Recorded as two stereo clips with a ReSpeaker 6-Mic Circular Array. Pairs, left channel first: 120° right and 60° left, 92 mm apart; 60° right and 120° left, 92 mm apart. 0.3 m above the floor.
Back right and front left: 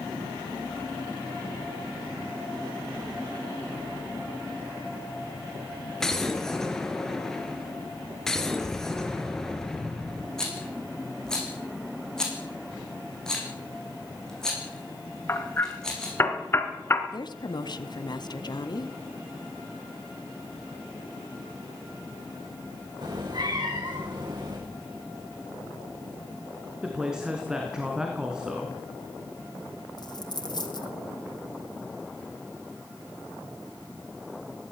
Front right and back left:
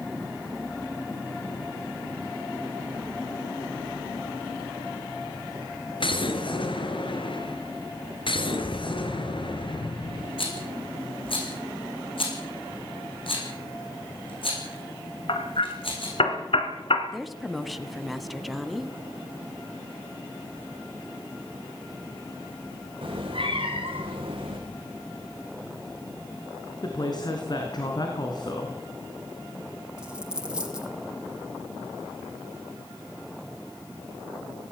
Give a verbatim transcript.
There's promotion for Master Johnny. The place has that drawback also.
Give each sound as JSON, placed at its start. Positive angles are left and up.
{"t": 6.0, "sound": "an explosion", "azimuth_deg": -35, "distance_m": 3.5}
{"t": 10.4, "sound": "a rattle", "azimuth_deg": -35, "distance_m": 8.5}
{"t": 15.3, "sound": "hammering", "azimuth_deg": -55, "distance_m": 3.5}
{"t": 17.1, "sound": "a woman speaking", "azimuth_deg": -150, "distance_m": 1.8}
{"t": 23.0, "sound": "a cat meowing", "azimuth_deg": 95, "distance_m": 7.0}
{"t": 26.8, "sound": "a woman speaking", "azimuth_deg": -20, "distance_m": 4.0}
{"t": 30.0, "sound": "a dropped coin", "azimuth_deg": -160, "distance_m": 4.0}